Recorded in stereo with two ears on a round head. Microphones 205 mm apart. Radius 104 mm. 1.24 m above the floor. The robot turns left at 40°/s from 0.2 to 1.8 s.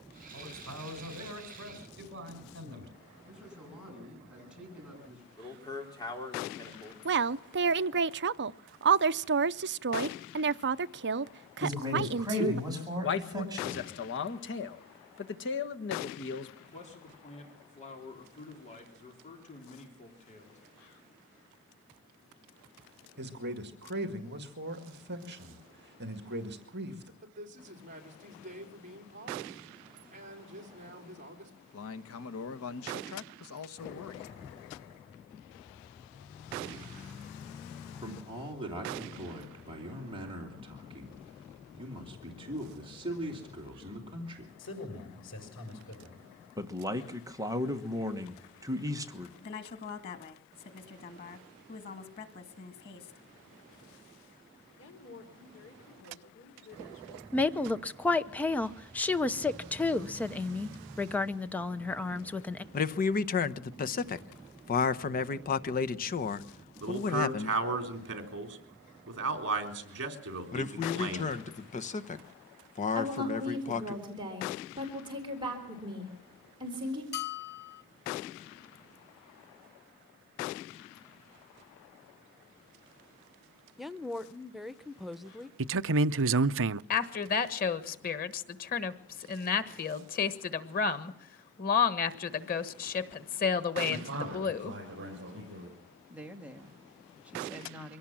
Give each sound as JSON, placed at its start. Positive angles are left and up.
{"t": 0.3, "sound": "a man speaking", "azimuth_deg": -70, "distance_m": 4.5}
{"t": 3.2, "sound": "a man speaking", "side_deg": -5, "distance_m": 9.5}
{"t": 5.4, "sound": "a man speaking", "side_deg": 20, "distance_m": 4.5}
{"t": 7.0, "sound": "a woman speaking", "side_deg": -55, "distance_m": 0.5}
{"t": 11.6, "sound": "a man speaking", "side_deg": -20, "distance_m": 7.5}
{"t": 13.0, "sound": "a man speaking", "side_deg": 60, "distance_m": 1.7}
{"t": 16.6, "sound": "a man speaking", "side_deg": 35, "distance_m": 3.5}
{"t": 23.2, "sound": "a man speaking", "side_deg": -55, "distance_m": 1.9}
{"t": 27.2, "sound": "a man speaking", "side_deg": -35, "distance_m": 3.5}
{"t": 31.7, "sound": "a man speaking", "side_deg": 75, "distance_m": 1.4}
{"t": 38.0, "sound": "a man speaking", "side_deg": -25, "distance_m": 3.0}
{"t": 44.6, "sound": "a man speaking", "side_deg": 80, "distance_m": 6.0}
{"t": 46.6, "sound": "a man speaking", "side_deg": -15, "distance_m": 1.3}
{"t": 49.4, "sound": "a woman speaking", "side_deg": 45, "distance_m": 2.5}
{"t": 54.8, "sound": "a woman speaking", "side_deg": 70, "distance_m": 4.0}
{"t": 57.3, "sound": "a woman speaking", "side_deg": 5, "distance_m": 0.8}
{"t": 62.7, "sound": "a man speaking", "side_deg": 40, "distance_m": 0.9}
{"t": 66.8, "sound": "a man speaking", "side_deg": -60, "distance_m": 3.5}
{"t": 70.5, "sound": "a man speaking", "side_deg": 35, "distance_m": 1.4}
{"t": 72.9, "sound": "a woman speaking", "side_deg": -20, "distance_m": 4.0}
{"t": 77.1, "sound": "a bell", "side_deg": 50, "distance_m": 1.0}
{"t": 83.8, "sound": "a woman speaking", "side_deg": 0, "distance_m": 0.6}
{"t": 85.6, "sound": "a man speaking", "side_deg": -65, "distance_m": 0.5}
{"t": 86.9, "sound": "a woman speaking", "side_deg": 40, "distance_m": 1.4}
{"t": 93.9, "sound": "a man speaking", "side_deg": -60, "distance_m": 6.5}
{"t": 96.1, "sound": "a woman speaking", "side_deg": -5, "distance_m": 2.0}